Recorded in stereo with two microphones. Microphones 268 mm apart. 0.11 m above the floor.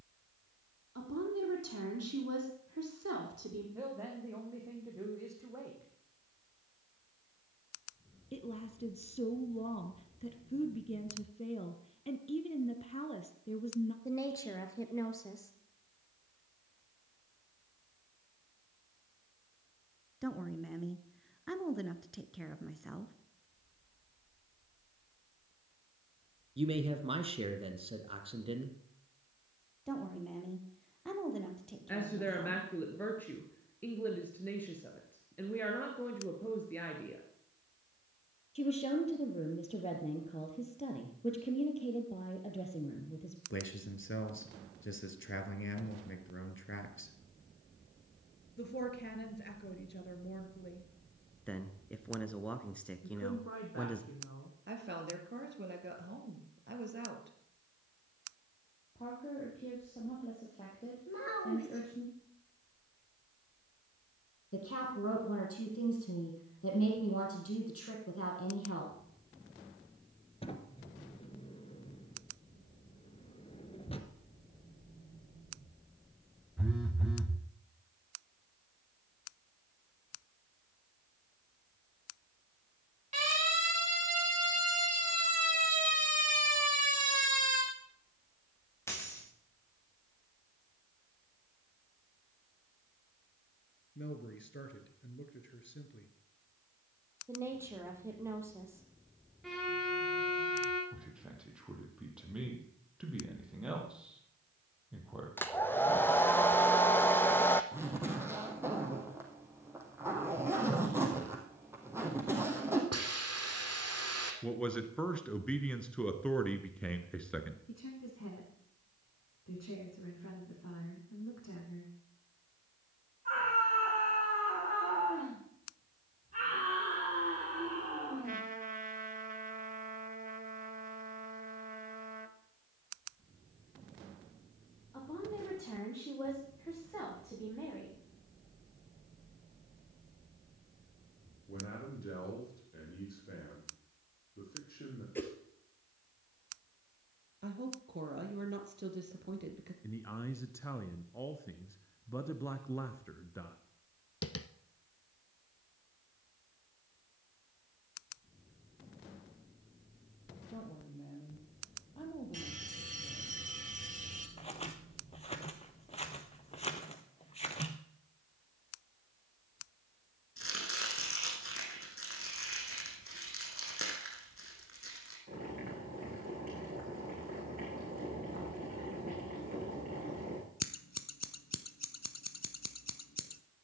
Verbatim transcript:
Upon their return, she was herself to be. Until then, the only thing to do is to wait. It lasted so long that food began to fail, and even in the palace there was not. The nature of hypnosis. Don't worry, Mammy. I'm old enough to take care of myself. You may have my share then, said Oxenden. Don't worry, Mammy. I'm old enough to take care of myself. As to their immaculate virtue, England is tenacious of it, and we are not going to oppose the idea. She was shown into the room Mister Redmayne called his study, which communicated by a dressing room with his. Glaciers themselves, just as traveling animals make their own tracks. The four cannons echoed each other mournfully. Then, if one is a walking stick, you, you know, one does. You know. I found their cards when I got home. I was out. Parker appeared somewhat less affected. Mouse! And urged me. The Count wrote one or two things to me that made me want to do the trick without any help. Melbury started and looked at her simply. The nature of hypnosis. What advantage would it be to me to be anything else? Inquired. What was at first obedience to authority became a second. He turned his head. Their chairs were in front of the fire and looked at her. Upon their return, she was herself to be married. When Adam delved and Eve span, the fiction that... I hope, Cora, you are not still disappointed because... In the eyes Italian, all things but the black laughter die. Don't worry, Mammy. I'm old enough.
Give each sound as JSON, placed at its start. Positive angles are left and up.
{"t": 0.9, "sound": "a woman speaking", "side_deg": -65, "distance_m": 4.0}
{"t": 3.8, "sound": "a man speaking", "side_deg": -10, "distance_m": 4.5}
{"t": 8.3, "sound": "a woman speaking", "side_deg": 25, "distance_m": 1.1}
{"t": 14.1, "sound": "a woman speaking", "side_deg": 10, "distance_m": 2.0}
{"t": 20.2, "sound": "a woman speaking", "side_deg": 0, "distance_m": 1.1}
{"t": 26.6, "sound": "a man speaking", "side_deg": -20, "distance_m": 1.6}
{"t": 29.9, "sound": "a woman speaking", "side_deg": 0, "distance_m": 3.5}
{"t": 31.9, "sound": "a woman speaking", "side_deg": 5, "distance_m": 2.0}
{"t": 38.5, "sound": "a woman speaking", "side_deg": 25, "distance_m": 2.5}
{"t": 43.5, "sound": "a man speaking", "side_deg": 50, "distance_m": 2.0}
{"t": 48.6, "sound": "a woman speaking", "side_deg": 40, "distance_m": 2.5}
{"t": 51.5, "sound": "a man speaking", "side_deg": 5, "distance_m": 1.2}
{"t": 53.0, "sound": "a woman speaking", "side_deg": 70, "distance_m": 4.0}
{"t": 54.7, "sound": "a woman speaking", "side_deg": -40, "distance_m": 3.0}
{"t": 59.0, "sound": "a woman speaking", "side_deg": 25, "distance_m": 4.5}
{"t": 61.1, "sound": "a child speaking", "side_deg": 60, "distance_m": 4.0}
{"t": 64.5, "sound": "a woman speaking", "side_deg": 60, "distance_m": 4.5}
{"t": 70.4, "sound": "a sliding door", "side_deg": 20, "distance_m": 1.2}
{"t": 76.6, "sound": "a phone buzzing", "side_deg": 0, "distance_m": 2.5}
{"t": 83.1, "sound": "a siren", "side_deg": -25, "distance_m": 8.5}
{"t": 88.9, "sound": "a dropped coin", "side_deg": 10, "distance_m": 5.0}
{"t": 94.0, "sound": "a man speaking", "side_deg": 45, "distance_m": 2.0}
{"t": 97.3, "sound": "a woman speaking", "side_deg": -10, "distance_m": 3.5}
{"t": 99.4, "sound": "a violin", "side_deg": 0, "distance_m": 6.0}
{"t": 100.9, "sound": "a man speaking", "side_deg": -5, "distance_m": 4.0}
{"t": 105.4, "sound": "a hair dryer", "side_deg": 10, "distance_m": 0.9}
{"t": 107.7, "sound": "a zipper", "side_deg": -10, "distance_m": 2.5}
{"t": 112.9, "sound": "a hiss", "side_deg": -70, "distance_m": 3.0}
{"t": 114.4, "sound": "a man speaking", "side_deg": 5, "distance_m": 1.5}
{"t": 117.7, "sound": "a woman speaking", "side_deg": 80, "distance_m": 5.5}
{"t": 123.2, "sound": "a scream", "side_deg": -30, "distance_m": 9.0}
{"t": 128.2, "sound": "a trumpet", "side_deg": -35, "distance_m": 1.2}
{"t": 134.9, "sound": "a woman speaking", "side_deg": 10, "distance_m": 10.0}
{"t": 141.5, "sound": "a man speaking", "side_deg": 35, "distance_m": 6.0}
{"t": 145.2, "sound": "a whoosh", "side_deg": 5, "distance_m": 1.8}
{"t": 147.4, "sound": "a woman speaking", "side_deg": -40, "distance_m": 2.5}
{"t": 149.8, "sound": "a man speaking", "side_deg": 10, "distance_m": 1.1}
{"t": 154.2, "sound": "tapping", "side_deg": 65, "distance_m": 0.7}
{"t": 160.5, "sound": "a woman speaking", "side_deg": 20, "distance_m": 4.0}
{"t": 162.3, "sound": "a bell", "side_deg": -30, "distance_m": 1.8}
{"t": 164.4, "sound": "scissors", "side_deg": 25, "distance_m": 1.4}
{"t": 170.4, "sound": "chopping", "side_deg": 55, "distance_m": 3.0}
{"t": 175.3, "sound": "boiling", "side_deg": -35, "distance_m": 8.5}
{"t": 180.6, "sound": "scissors", "side_deg": 75, "distance_m": 0.7}